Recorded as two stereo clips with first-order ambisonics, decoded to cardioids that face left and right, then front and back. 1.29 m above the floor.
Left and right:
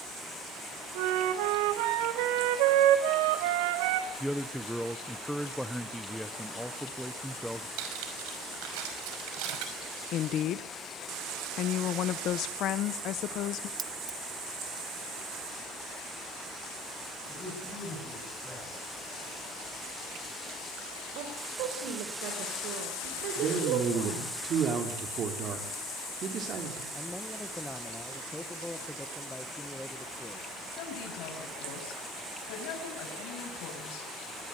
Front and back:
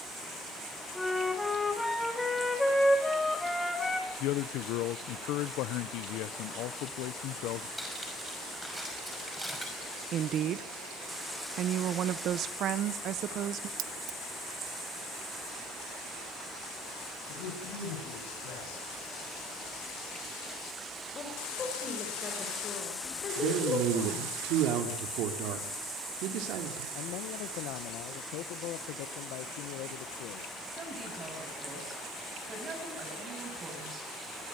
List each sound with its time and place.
0.9 s a flute: 85° right, 2.5 m
4.2 s a man speaking: straight ahead, 0.8 m
7.8 s cutlery clinking: 90° right, 5.5 m
10.1 s a woman speaking: 135° left, 0.9 m
13.8 s keys jangling: 155° right, 0.7 m
17.3 s a man speaking: 5° left, 8.5 m
21.1 s a woman speaking: 65° right, 5 m
23.4 s a man speaking: 150° right, 3.5 m
26.9 s a man speaking: 5° left, 1.3 m
30.8 s a woman speaking: 110° left, 8 m